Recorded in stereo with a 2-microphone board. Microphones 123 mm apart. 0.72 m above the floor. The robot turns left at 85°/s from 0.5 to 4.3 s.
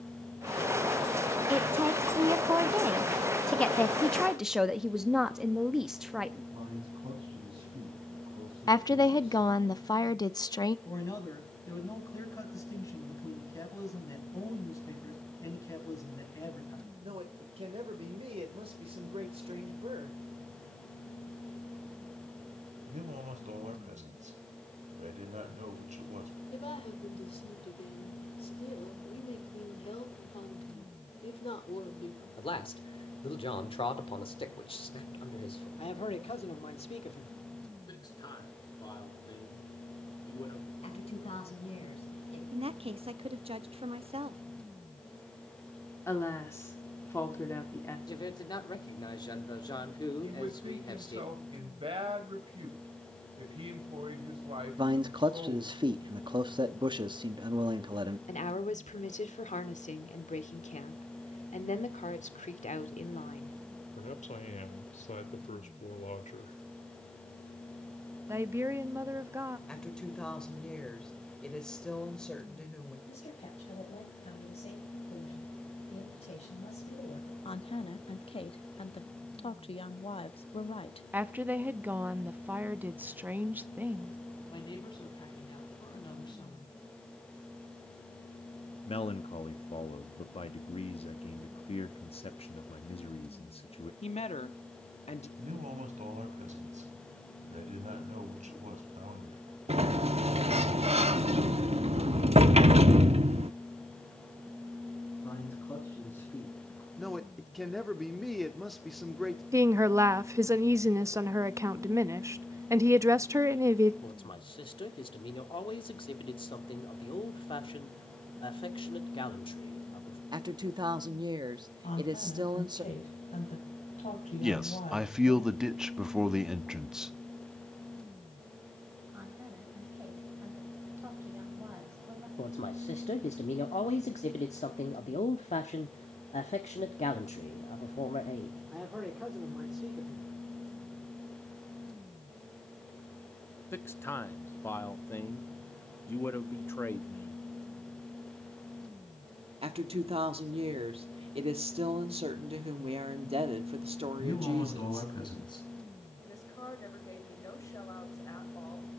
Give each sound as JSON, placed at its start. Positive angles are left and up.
{"t": 1.5, "sound": "a woman speaking", "side_deg": -10, "distance_m": 0.8}
{"t": 4.0, "sound": "a woman speaking", "side_deg": 15, "distance_m": 0.6}
{"t": 6.5, "sound": "a man speaking", "side_deg": -45, "distance_m": 6.0}
{"t": 8.7, "sound": "a woman speaking", "side_deg": 30, "distance_m": 0.7}
{"t": 10.8, "sound": "a man speaking", "side_deg": 25, "distance_m": 5.5}
{"t": 17.0, "sound": "a man speaking", "side_deg": -50, "distance_m": 2.5}
{"t": 22.9, "sound": "a man speaking", "side_deg": -75, "distance_m": 4.0}
{"t": 26.5, "sound": "a woman speaking", "side_deg": 50, "distance_m": 3.0}
{"t": 32.4, "sound": "a man speaking", "side_deg": 50, "distance_m": 2.5}
{"t": 35.8, "sound": "a man speaking", "side_deg": 55, "distance_m": 1.9}
{"t": 37.9, "sound": "a man speaking", "side_deg": 35, "distance_m": 8.0}
{"t": 40.8, "sound": "a woman speaking", "side_deg": 55, "distance_m": 7.5}
{"t": 42.5, "sound": "a woman speaking", "side_deg": -50, "distance_m": 0.7}
{"t": 46.1, "sound": "a woman speaking", "side_deg": 20, "distance_m": 1.8}
{"t": 48.1, "sound": "a man speaking", "side_deg": 35, "distance_m": 2.5}
{"t": 50.2, "sound": "a man speaking", "side_deg": -45, "distance_m": 4.5}
{"t": 54.8, "sound": "a man speaking", "side_deg": -40, "distance_m": 1.1}
{"t": 58.3, "sound": "a woman speaking", "side_deg": 75, "distance_m": 1.6}
{"t": 64.0, "sound": "a man speaking", "side_deg": 75, "distance_m": 2.0}
{"t": 68.3, "sound": "a woman speaking", "side_deg": -20, "distance_m": 0.9}
{"t": 69.7, "sound": "a woman speaking", "side_deg": 5, "distance_m": 3.5}
{"t": 73.1, "sound": "a woman speaking", "side_deg": 60, "distance_m": 4.5}
{"t": 77.5, "sound": "a woman speaking", "side_deg": 50, "distance_m": 1.0}
{"t": 81.1, "sound": "a woman speaking", "side_deg": -15, "distance_m": 0.5}
{"t": 84.5, "sound": "a woman speaking", "side_deg": 40, "distance_m": 5.5}
{"t": 88.8, "sound": "a man speaking", "side_deg": 50, "distance_m": 0.7}
{"t": 94.0, "sound": "a woman speaking", "side_deg": 60, "distance_m": 1.1}
{"t": 95.4, "sound": "a man speaking", "side_deg": -75, "distance_m": 4.5}
{"t": 99.7, "sound": "a sliding door", "side_deg": -60, "distance_m": 0.7}
{"t": 105.2, "sound": "a man speaking", "side_deg": 15, "distance_m": 9.5}
{"t": 107.0, "sound": "a man speaking", "side_deg": 0, "distance_m": 1.3}
{"t": 109.5, "sound": "a woman speaking", "side_deg": -25, "distance_m": 0.6}
{"t": 114.0, "sound": "a man speaking", "side_deg": 45, "distance_m": 1.7}
{"t": 120.3, "sound": "a woman speaking", "side_deg": -35, "distance_m": 0.9}
{"t": 121.8, "sound": "a woman speaking", "side_deg": 80, "distance_m": 4.0}
{"t": 124.4, "sound": "a man speaking", "side_deg": -5, "distance_m": 0.9}
{"t": 129.1, "sound": "a woman speaking", "side_deg": -20, "distance_m": 5.0}
{"t": 132.4, "sound": "a man speaking", "side_deg": 65, "distance_m": 1.1}
{"t": 138.7, "sound": "a man speaking", "side_deg": -5, "distance_m": 2.5}
{"t": 143.7, "sound": "a man speaking", "side_deg": 20, "distance_m": 0.7}
{"t": 149.6, "sound": "a woman speaking", "side_deg": -50, "distance_m": 1.7}
{"t": 154.2, "sound": "a man speaking", "side_deg": 35, "distance_m": 8.0}
{"t": 156.2, "sound": "a woman speaking", "side_deg": 25, "distance_m": 3.5}